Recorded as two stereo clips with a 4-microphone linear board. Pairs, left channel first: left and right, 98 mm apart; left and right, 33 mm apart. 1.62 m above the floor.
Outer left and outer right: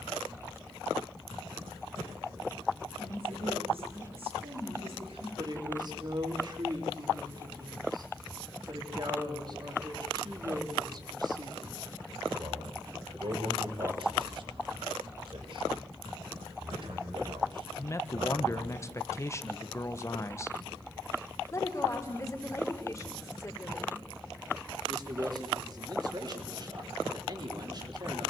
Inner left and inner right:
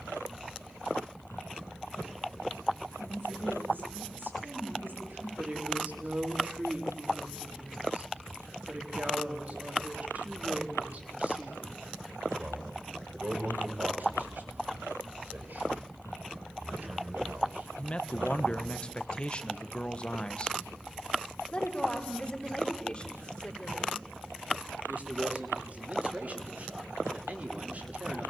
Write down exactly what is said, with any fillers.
But it was so true. But a gallows under two ways to see. He met the wonder and expectation of the girl's eyes. Let her go out and visit the lake station, said Lily. Mister Wilson is most gracious enough that anyone should turn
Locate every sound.
3.0 s a woman speaking: 85° right, 6 m
5.4 s a woman speaking: 50° right (ahead or behind), 3.5 m
12.4 s a man speaking: 60° right (ahead or behind), 6 m
17.8 s a man speaking: 30° left (ahead or behind), 1.4 m
21.5 s a woman speaking: 30° left (ahead or behind), 4 m
24.9 s a man speaking: 45° right (ahead or behind), 4 m